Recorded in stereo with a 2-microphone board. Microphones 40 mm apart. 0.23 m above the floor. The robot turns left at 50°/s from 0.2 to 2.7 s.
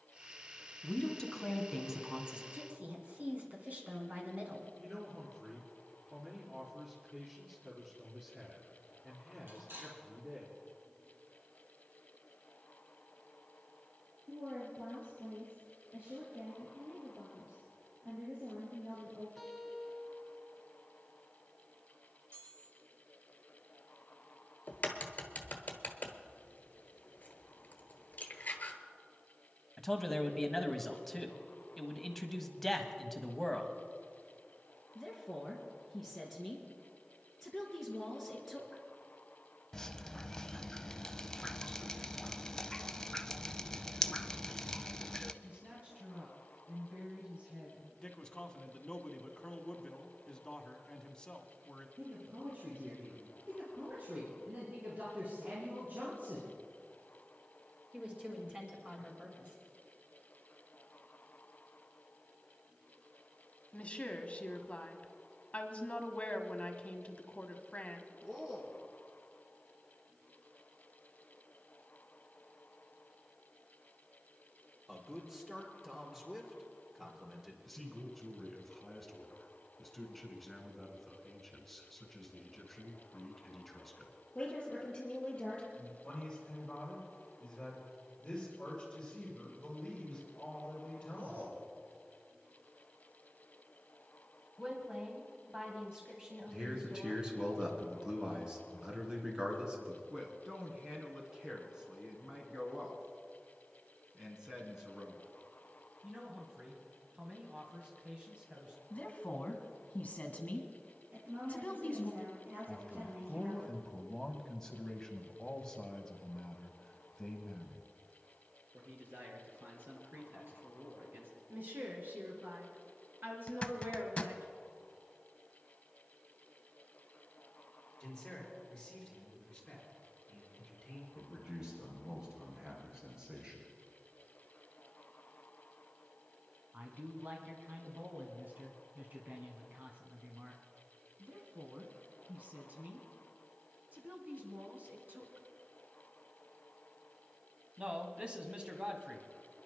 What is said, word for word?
We don't declare things upon sus- Gypsy had seized the fish stone by the middle. You know, Humphrey, how many offers Patience Featherstone has had, and has every day. He wore flannel sleeves, a short gown, and knickerbockers. Under his arm he held an open... I told her there would be another result, too. It would introduce death into the world. Therefore, he said to me, to build these walls it took... He snatched her up and buried his head. Dick was confident that nobody but Colonel Woodville, his daughter, and himself were... Think of poetry, dear Huey. Think of poetry, and then think of Doctor Samuel Johnson. He was too intent upon her purpose. Monsieur, she replied, I was not aware when I came to the court of France. Oh. A good start, Tom Swift, complimented. See gold jewelry of highest order. The student should examine that of the ancients, such as the Egyptian, Greek, and Etruscan. Waiters were continually dark. And the funniest thing about it is that this arch deceiver believes all that we tell him. Oh. Gwynplaine, by the inscription of... Here's a tear swelled up in the blue eyes, and utterly regardless of the... Well, don't handle it carelessly, it might go off. And sadness erode. You know, Humphrey, how many offers Patience Featherstone... Therefore, he said to me, to build these... After full and prolonged consideration of all sides of the matter, they married. For he desired to find some pretext for war against the... Monsieur, she replied, I was not aware when I... Genseric received him with respect, and entertained... It produced a most unhappy sensation. I do like your kind of bowling, mister, Mister Benyon would constantly remark. Therefore, he said to me, to build these walls it took... No, this is Mister Godfrey.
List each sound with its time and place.
0.8 s a woman speaking: 40° left, 2.0 m; by 2.4 s 40° right, 2.0 m
2.5 s a woman speaking: 50° right (ahead or behind), 2.5 m; by 4.7 s 45° right (ahead or behind), 2.5 m
4.8 s a man speaking: 20° right (ahead or behind), 3.5 m
9.5 s cutlery clinking: 75° right (ahead or behind), 4 m
14.3 s a woman speaking: 45° right (ahead or behind), 3.5 m
19.4 s a guitar: centre (ahead or behind), 3.5 m
22.3 s a chime: 80° right, 6.5 m
24.7 s a crack: 45° left (ahead or behind), 1.1 m
29.8 s a man speaking: 5° left (ahead or behind), 1.2 m
35.0 s a woman speaking: 5° left (ahead or behind), 2.5 m
39.7 s dripping: 15° left (ahead or behind), 0.5 m
45.4 s a woman speaking: 35° right (ahead or behind), 1.9 m
48.0 s a man speaking: 20° left (ahead or behind), 1.3 m
52.0 s a man speaking: 55° right (ahead or behind), 3 m
57.9 s a woman speaking: 40° right (ahead or behind), 5 m
63.7 s a woman speaking: 35° left (ahead or behind), 1.2 m
68.2 s a man speaking: 40° right (ahead or behind), 3.5 m
74.9 s a man speaking: 20° right (ahead or behind), 4 m
77.7 s a man speaking: centre (ahead or behind), 3 m
84.3 s a woman speaking: 35° left (ahead or behind), 5.5 m
85.8 s a man speaking: 20° left (ahead or behind), 5.5 m
91.1 s a man speaking: 70° right (ahead or behind), 3.5 m
94.6 s a woman speaking: 25° right (ahead or behind), 1.7 m
96.5 s a man speaking: 20° right (ahead or behind), 3 m
100.1 s a man speaking: 20° right (ahead or behind), 2.5 m
106.0 s a man speaking: 30° right (ahead or behind), 1.6 m
108.9 s a woman speaking: 45° left (ahead or behind), 1.6 m
111.1 s a woman speaking: 50° right (ahead or behind), 6 m
112.7 s a man speaking: 20° left (ahead or behind), 1.0 m
118.7 s a man speaking: 75° right (ahead or behind), 4 m
121.5 s a woman speaking: 70° right (ahead or behind), 3.5 m
123.5 s a zipper: 35° left (ahead or behind), 0.5 m
128.0 s a man speaking: 20° left (ahead or behind), 4 m
131.2 s a man speaking: 15° right (ahead or behind), 3.5 m
136.7 s a man speaking: 50° right (ahead or behind), 2 m
141.2 s a woman speaking: 50° right (ahead or behind), 2.5 m
147.8 s a man speaking: 30° right (ahead or behind), 1.5 m